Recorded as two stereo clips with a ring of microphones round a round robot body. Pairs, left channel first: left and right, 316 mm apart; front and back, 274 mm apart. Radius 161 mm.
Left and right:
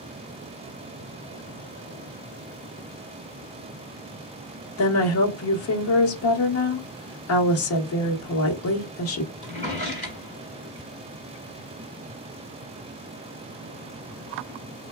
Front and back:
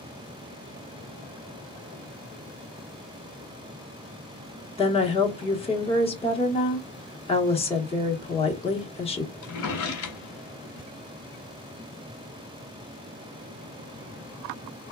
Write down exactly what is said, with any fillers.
Then I hope your finger is better now, Alice said very politely as she...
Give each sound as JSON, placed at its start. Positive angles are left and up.
{"t": 4.8, "sound": "a woman speaking", "azimuth_deg": 65, "distance_m": 1.1}
{"t": 9.4, "sound": "a drawer", "azimuth_deg": 25, "distance_m": 1.6}